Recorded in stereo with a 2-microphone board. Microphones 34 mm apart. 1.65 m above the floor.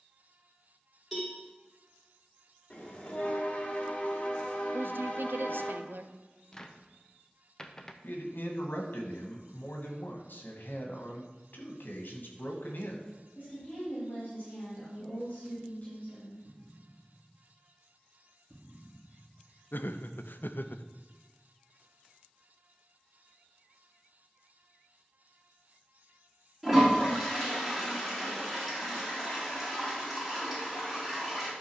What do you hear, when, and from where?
1.1 s a cowbell: centre (ahead or behind), 2.5 m
2.7 s a bell: 35° left (ahead or behind), 1.4 m
4.7 s a woman speaking: 80° right, 0.6 m
6.5 s a cupboard door: 20° left (ahead or behind), 0.6 m
8.0 s a man speaking: 65° left (ahead or behind), 1.9 m
13.3 s a woman speaking: 40° left (ahead or behind), 4.5 m
16.4 s an explosion: 65° right (ahead or behind), 2 m
19.7 s laughter: 70° left (ahead or behind), 0.6 m
26.6 s a toilet flushing: centre (ahead or behind), 3 m